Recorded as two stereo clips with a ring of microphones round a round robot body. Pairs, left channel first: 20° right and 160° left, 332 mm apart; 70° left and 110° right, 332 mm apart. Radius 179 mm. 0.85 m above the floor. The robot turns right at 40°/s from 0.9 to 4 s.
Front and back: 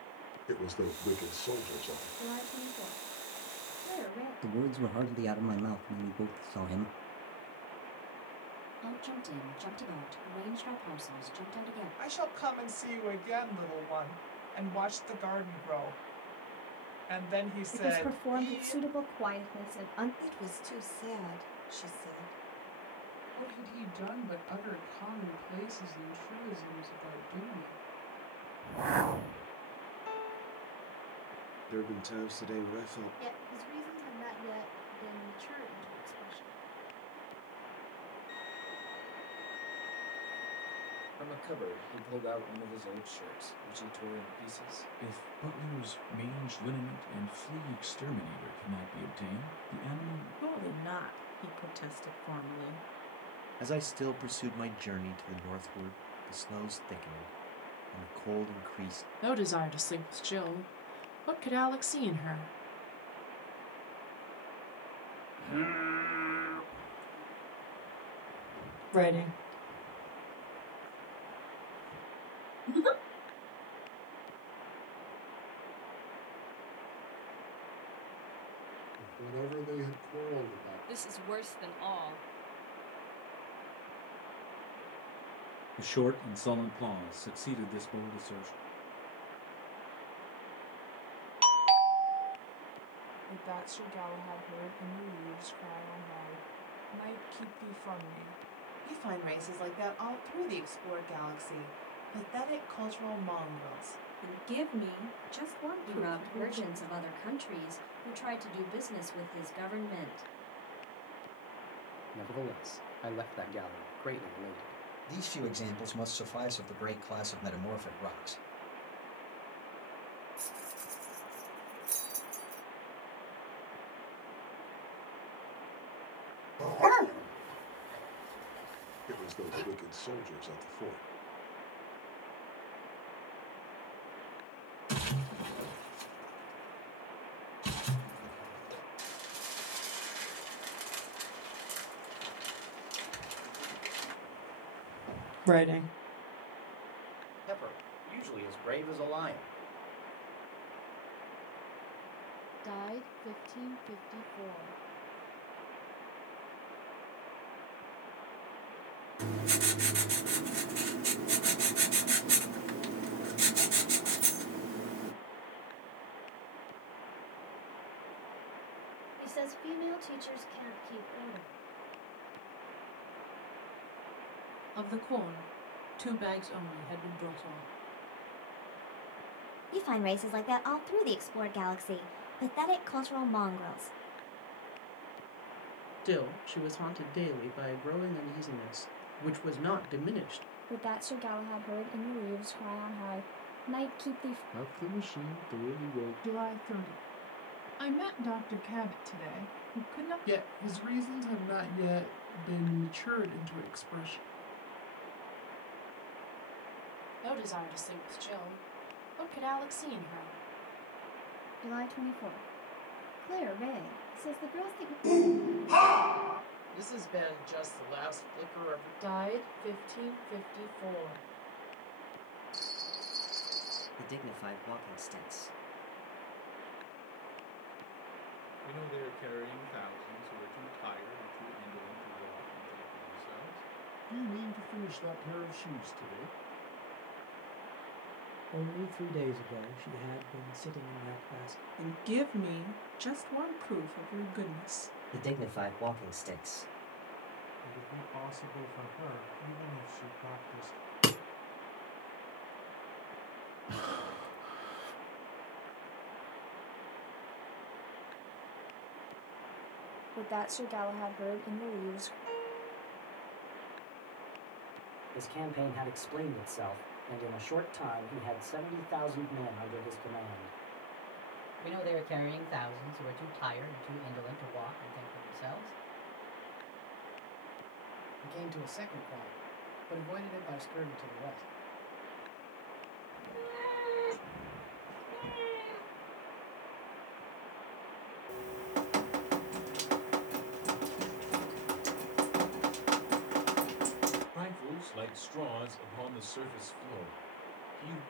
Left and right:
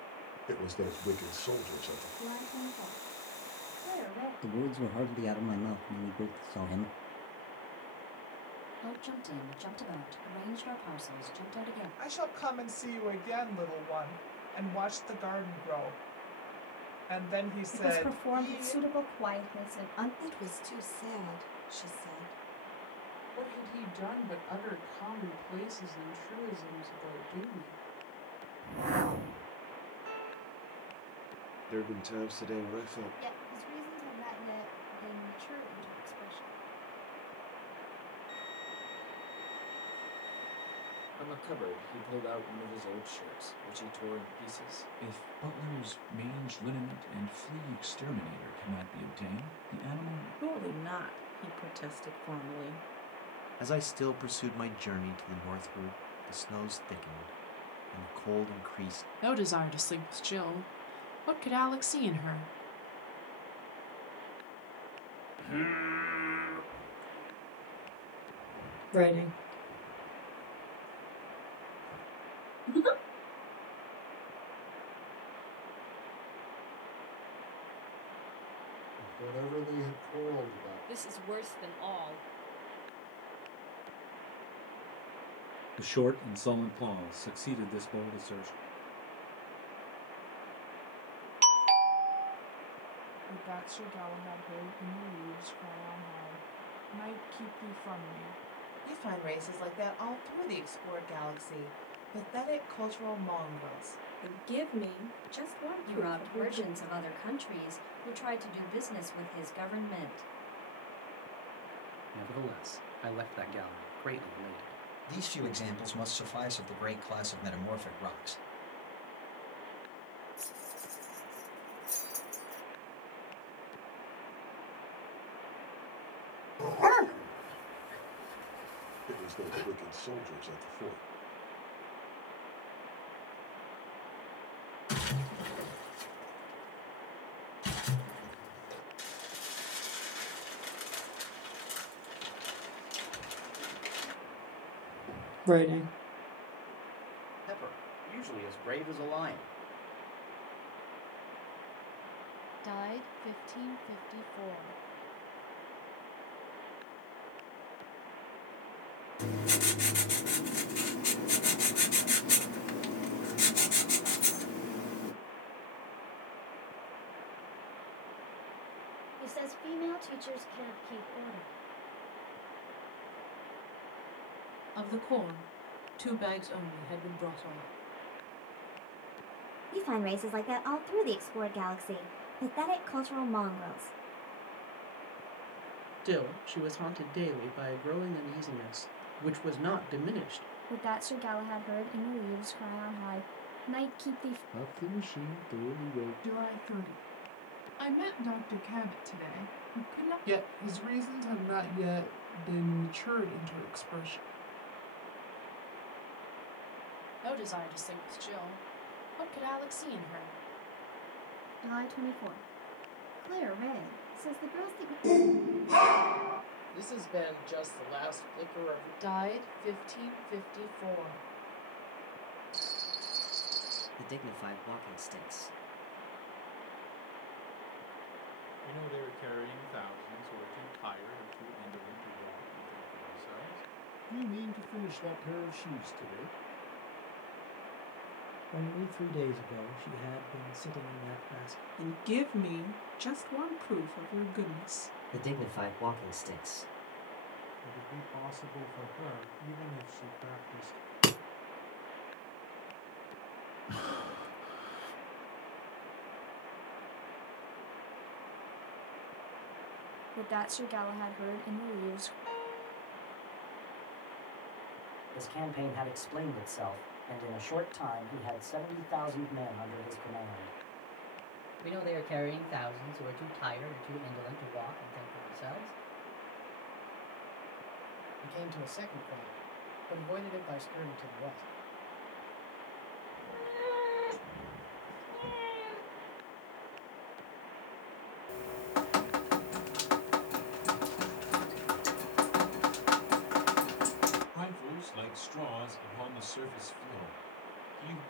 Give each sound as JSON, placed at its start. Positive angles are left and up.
{"t": 0.5, "sound": "a man speaking", "azimuth_deg": 10, "distance_m": 1.3}
{"t": 2.2, "sound": "a woman speaking", "azimuth_deg": 45, "distance_m": 1.7}
{"t": 4.4, "sound": "a man speaking", "azimuth_deg": 130, "distance_m": 0.5}
{"t": 8.8, "sound": "a woman speaking", "azimuth_deg": 100, "distance_m": 1.7}
{"t": 12.0, "sound": "a woman speaking", "azimuth_deg": 145, "distance_m": 1.2}
{"t": 17.7, "sound": "a woman speaking", "azimuth_deg": 70, "distance_m": 1.0}
{"t": 20.2, "sound": "a woman speaking", "azimuth_deg": 70, "distance_m": 1.4}
{"t": 23.4, "sound": "a woman speaking", "azimuth_deg": 90, "distance_m": 2.5}
{"t": 28.6, "sound": "a whoosh", "azimuth_deg": 175, "distance_m": 0.8}
{"t": 30.1, "sound": "a piano", "azimuth_deg": -60, "distance_m": 0.5}
{"t": 31.7, "sound": "a man speaking", "azimuth_deg": 165, "distance_m": 1.0}
{"t": 33.2, "sound": "a woman speaking", "azimuth_deg": 100, "distance_m": 2.0}
{"t": 38.3, "sound": "a violin", "azimuth_deg": 25, "distance_m": 0.8}
{"t": 41.2, "sound": "a man speaking", "azimuth_deg": 105, "distance_m": 1.3}
{"t": 45.0, "sound": "a man speaking", "azimuth_deg": -25, "distance_m": 1.5}
{"t": 50.4, "sound": "a woman speaking", "azimuth_deg": -20, "distance_m": 0.7}
{"t": 53.6, "sound": "a man speaking", "azimuth_deg": 95, "distance_m": 0.7}
{"t": 59.2, "sound": "a woman speaking", "azimuth_deg": 30, "distance_m": 0.8}
{"t": 65.4, "sound": "singing", "azimuth_deg": 90, "distance_m": 1.3}
{"t": 66.7, "sound": "writing", "azimuth_deg": 10, "distance_m": 0.9}
{"t": 72.7, "sound": "a giggle", "azimuth_deg": 120, "distance_m": 1.3}
{"t": 79.0, "sound": "a man speaking", "azimuth_deg": 95, "distance_m": 1.7}
{"t": 80.9, "sound": "a woman speaking", "azimuth_deg": -175, "distance_m": 0.6}
{"t": 85.8, "sound": "a man speaking", "azimuth_deg": 25, "distance_m": 0.5}
{"t": 91.4, "sound": "a doorbell", "azimuth_deg": -150, "distance_m": 0.8}
{"t": 93.3, "sound": "a woman speaking", "azimuth_deg": 160, "distance_m": 1.1}
{"t": 98.8, "sound": "a woman speaking", "azimuth_deg": 130, "distance_m": 1.6}
{"t": 104.2, "sound": "a woman speaking", "azimuth_deg": 120, "distance_m": 1.6}
{"t": 105.9, "sound": "a woman speaking", "azimuth_deg": 100, "distance_m": 1.6}
{"t": 112.1, "sound": "a man speaking", "azimuth_deg": -95, "distance_m": 0.7}
{"t": 115.1, "sound": "a man speaking", "azimuth_deg": 55, "distance_m": 1.2}
{"t": 120.4, "sound": "keys jangling", "azimuth_deg": 135, "distance_m": 1.5}
{"t": 126.6, "sound": "a dog barking", "azimuth_deg": 110, "distance_m": 2.0}
{"t": 129.1, "sound": "a man speaking", "azimuth_deg": -110, "distance_m": 0.9}
{"t": 134.9, "sound": "a splash", "azimuth_deg": 85, "distance_m": 2.5}
{"t": 139.0, "sound": "dishes clattering", "azimuth_deg": 120, "distance_m": 1.5}
{"t": 143.1, "sound": "writing", "azimuth_deg": 170, "distance_m": 0.5}
{"t": 147.5, "sound": "a man speaking", "azimuth_deg": 130, "distance_m": 1.9}
{"t": 152.6, "sound": "a woman speaking", "azimuth_deg": 55, "distance_m": 0.5}
{"t": 159.2, "sound": "writing", "azimuth_deg": 105, "distance_m": 1.9}
{"t": 164.1, "sound": "keys jangling", "azimuth_deg": 140, "distance_m": 0.9}
{"t": 169.2, "sound": "a woman speaking", "azimuth_deg": 155, "distance_m": 1.1}
{"t": 174.8, "sound": "a woman speaking", "azimuth_deg": 105, "distance_m": 1.5}
{"t": 179.7, "sound": "a woman speaking", "azimuth_deg": -30, "distance_m": 0.6}
{"t": 186.1, "sound": "a woman speaking", "azimuth_deg": -70, "distance_m": 0.9}
{"t": 190.7, "sound": "a woman speaking", "azimuth_deg": -135, "distance_m": 0.5}
{"t": 194.5, "sound": "a man speaking", "azimuth_deg": 65, "distance_m": 0.5}
{"t": 196.2, "sound": "a woman speaking", "azimuth_deg": 65, "distance_m": 1.6}
{"t": 200.3, "sound": "a woman speaking", "azimuth_deg": -70, "distance_m": 1.0}
{"t": 207.2, "sound": "a woman speaking", "azimuth_deg": 120, "distance_m": 1.8}
{"t": 211.6, "sound": "a woman speaking", "azimuth_deg": -80, "distance_m": 0.8}
{"t": 215.0, "sound": "a shout", "azimuth_deg": 15, "distance_m": 1.0}
{"t": 216.7, "sound": "a woman speaking", "azimuth_deg": 140, "distance_m": 1.3}
{"t": 219.0, "sound": "a woman speaking", "azimuth_deg": 75, "distance_m": 1.3}
{"t": 222.5, "sound": "a bell", "azimuth_deg": -125, "distance_m": 0.7}
{"t": 224.0, "sound": "a man speaking", "azimuth_deg": 20, "distance_m": 0.7}
{"t": 228.7, "sound": "a man speaking", "azimuth_deg": 30, "distance_m": 1.0}
{"t": 234.1, "sound": "a man speaking", "azimuth_deg": 110, "distance_m": 2.0}
{"t": 238.5, "sound": "a man speaking", "azimuth_deg": 105, "distance_m": 0.6}
{"t": 241.8, "sound": "a woman speaking", "azimuth_deg": 105, "distance_m": 1.1}
{"t": 245.1, "sound": "a man speaking", "azimuth_deg": 85, "distance_m": 1.6}
{"t": 247.6, "sound": "a man speaking", "azimuth_deg": 0, "distance_m": 0.8}
{"t": 251.0, "sound": "breaking glass", "azimuth_deg": 50, "distance_m": 1.2}
{"t": 253.7, "sound": "breathing", "azimuth_deg": 120, "distance_m": 0.8}
{"t": 260.2, "sound": "a woman speaking", "azimuth_deg": -125, "distance_m": 0.7}
{"t": 262.2, "sound": "a piano", "azimuth_deg": 120, "distance_m": 1.7}
{"t": 265.1, "sound": "a man speaking", "azimuth_deg": 95, "distance_m": 1.8}
{"t": 271.6, "sound": "a man speaking", "azimuth_deg": 130, "distance_m": 1.4}
{"t": 278.2, "sound": "a man speaking", "azimuth_deg": 70, "distance_m": 1.3}
{"t": 283.1, "sound": "a cat meowing", "azimuth_deg": 125, "distance_m": 1.5}
{"t": 288.3, "sound": "dripping", "azimuth_deg": 95, "distance_m": 0.5}
{"t": 294.3, "sound": "a man speaking", "azimuth_deg": 100, "distance_m": 2.0}